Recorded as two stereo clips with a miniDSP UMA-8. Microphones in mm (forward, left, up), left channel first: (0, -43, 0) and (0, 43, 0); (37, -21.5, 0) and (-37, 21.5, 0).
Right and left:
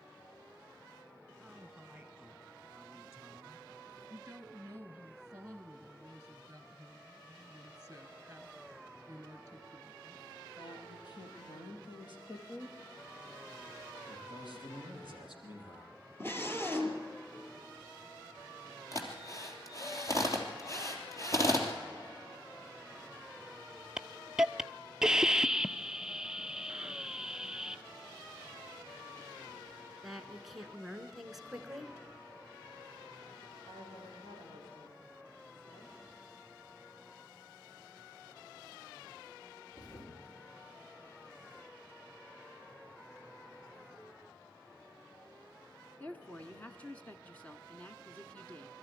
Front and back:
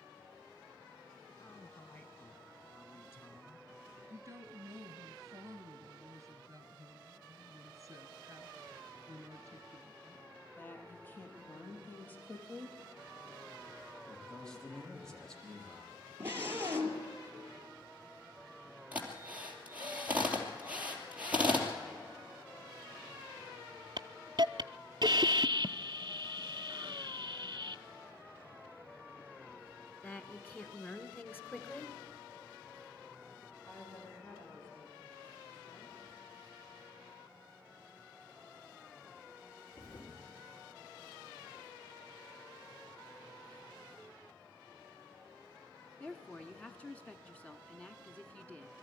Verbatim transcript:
How high up are we, Tom? We don't know how far the walls of Bethlehem would set out in articulate. God can't burn things quickly. Those are the words as we are. That you can't learn things quickly? Therefore, you have to respect yourself and act as if you did.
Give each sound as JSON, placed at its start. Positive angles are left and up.
{"t": 1.4, "sound": "a man speaking", "azimuth_deg": 10, "distance_m": 2.0}
{"t": 4.1, "sound": "a woman speaking", "azimuth_deg": 145, "distance_m": 1.2}
{"t": 10.6, "sound": "a woman speaking", "azimuth_deg": -95, "distance_m": 4.0}
{"t": 14.1, "sound": "a man speaking", "azimuth_deg": -110, "distance_m": 4.5}
{"t": 16.2, "sound": "a scream", "azimuth_deg": -150, "distance_m": 3.5}
{"t": 18.9, "sound": "a drill", "azimuth_deg": -140, "distance_m": 3.0}
{"t": 24.0, "sound": "a hiss", "azimuth_deg": 170, "distance_m": 0.5}
{"t": 30.0, "sound": "a woman speaking", "azimuth_deg": 5, "distance_m": 1.2}
{"t": 33.7, "sound": "a woman speaking", "azimuth_deg": -95, "distance_m": 10.0}
{"t": 39.7, "sound": "a thud", "azimuth_deg": -55, "distance_m": 4.5}
{"t": 46.0, "sound": "a woman speaking", "azimuth_deg": -70, "distance_m": 1.1}